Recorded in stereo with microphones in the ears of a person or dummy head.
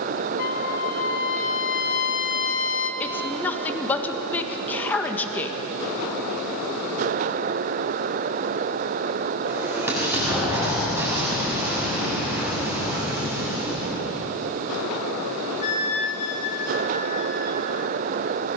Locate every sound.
0.4 s a trumpet: 50° left (ahead or behind), 2 m
3.0 s a woman speaking: 20° left (ahead or behind), 1.6 m
9.5 s an explosion: 20° right (ahead or behind), 6 m
15.6 s a flute: 45° left (ahead or behind), 5 m